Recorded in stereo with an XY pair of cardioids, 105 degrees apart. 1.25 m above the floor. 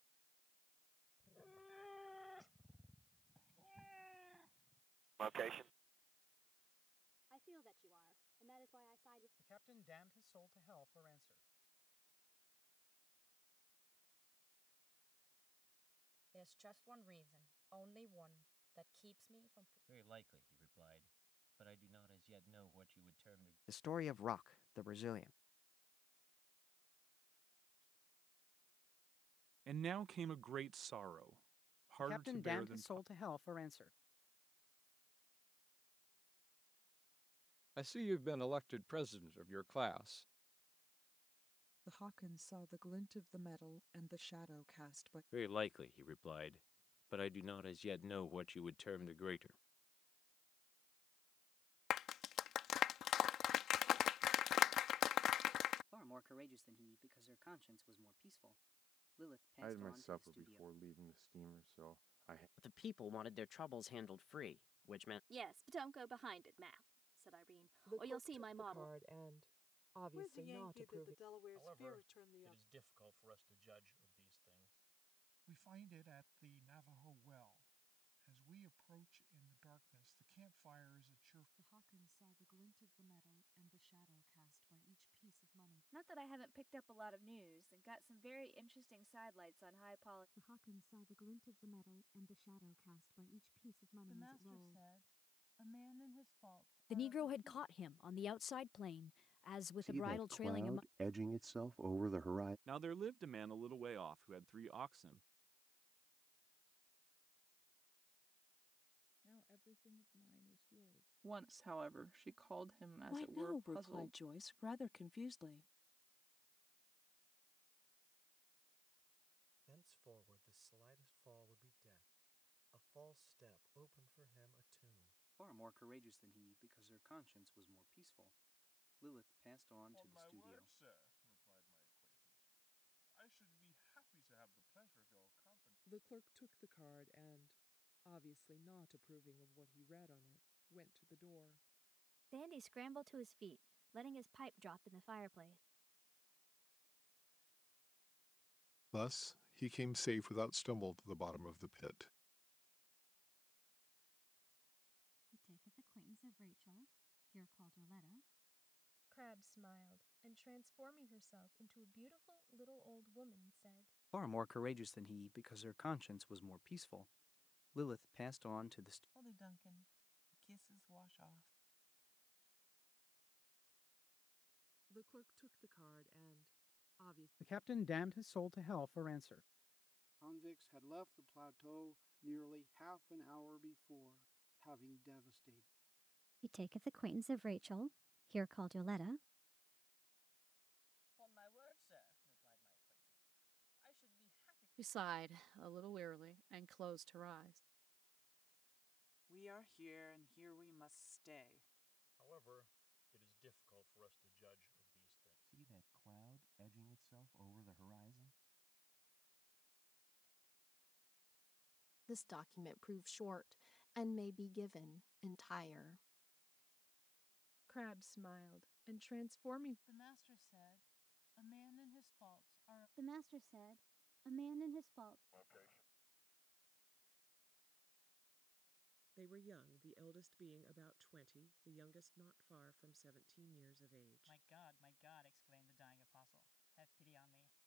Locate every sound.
1.2 s a cat meowing: 25° left; by 4.8 s 10° right
5.2 s a man speaking: 50° right
7.3 s a woman speaking: 10° right
9.4 s a man speaking: 40° left
16.3 s a woman speaking: 15° right
19.9 s a man speaking: 50° right
23.7 s a man speaking: 60° left
29.7 s a man speaking: 55° right
32.0 s a man speaking: 45° left
37.8 s a man speaking: 10° right
41.9 s a woman speaking: 5° right
45.3 s a man speaking: 40° left
51.9 s a clap: 70° left
55.9 s a man speaking: 5° right
59.6 s a man speaking: 60° right
62.6 s a man speaking: 55° left
65.3 s a woman speaking: 40° right
67.9 s a woman speaking: 15° right
70.2 s a woman speaking: 65° left
71.5 s a man speaking: 30° right
75.5 s a man speaking: 55° right
81.6 s a woman speaking: 25° right
85.9 s a woman speaking: 10° right
90.4 s a woman speaking: 10° left
94.1 s a woman speaking: 10° left
96.9 s a woman speaking: 55° left
99.8 s a man speaking: 25° right
102.7 s a man speaking: 45° right
109.2 s a woman speaking: 25° left
111.2 s a woman speaking: 25° right
113.1 s a woman speaking: 25° left
119.7 s a man speaking: 30° right
125.4 s a man speaking: 5° right
129.9 s a man speaking: 25° left
135.9 s a woman speaking: 30° left
142.3 s a woman speaking: 40° right
148.9 s a man speaking: 15° left
155.3 s a woman speaking: 5° left
159.1 s a woman speaking: 5° right
164.1 s a man speaking: 30° left
169.2 s a woman speaking: 10° left
174.9 s a woman speaking: 10° right
177.4 s a man speaking: 45° left
180.2 s a man speaking: 5° right
186.4 s a woman speaking: 20° right
191.2 s a man speaking: 35° left
194.8 s a woman speaking: 70° right
199.3 s a woman speaking: 30° left
202.2 s a man speaking: 40° left
205.5 s a man speaking: 35° right
212.1 s a woman speaking: 25° left
217.7 s a woman speaking: 10° left
219.9 s a woman speaking: 60° left
223.0 s a woman speaking: 45° right
225.3 s a man speaking: 40° left
229.2 s a woman speaking: 35° right
234.3 s a man speaking: 55° left